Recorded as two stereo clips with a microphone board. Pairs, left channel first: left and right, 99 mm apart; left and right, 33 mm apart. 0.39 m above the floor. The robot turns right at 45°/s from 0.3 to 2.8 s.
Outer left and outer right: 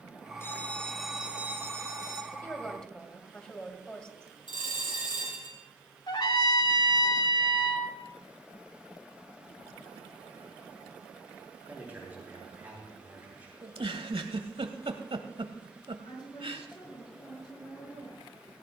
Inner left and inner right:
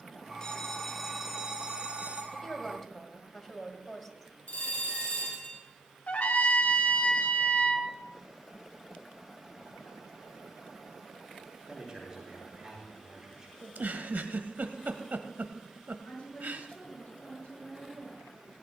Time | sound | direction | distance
0.4 | a bell | 150° left | 3 m
2.3 | a woman speaking | 25° left (ahead or behind) | 2.0 m
4.5 | a bell | 50° left (ahead or behind) | 4 m
6.1 | a trumpet | 45° left (ahead or behind) | 1.2 m
11.7 | a man speaking | 20° right (ahead or behind) | 6.5 m
13.6 | a giggle | 65° right (ahead or behind) | 1.1 m
16.0 | a woman speaking | 50° left (ahead or behind) | 6.5 m